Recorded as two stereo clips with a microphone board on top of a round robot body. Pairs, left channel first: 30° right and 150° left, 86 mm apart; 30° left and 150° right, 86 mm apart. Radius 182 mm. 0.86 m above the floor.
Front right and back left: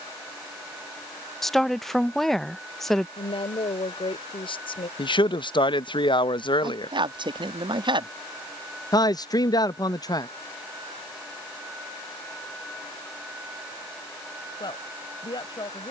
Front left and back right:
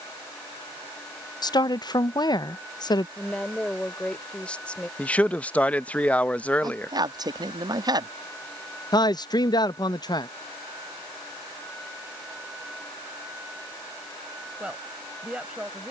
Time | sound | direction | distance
1.4 | a woman speaking | 55° left | ?
3.2 | a woman speaking | 45° right | ?
5.0 | a man speaking | 45° right | ?
6.6 | a man speaking | 175° left | ?
8.9 | a man speaking | 5° left | ?
14.6 | a woman speaking | 70° right | ?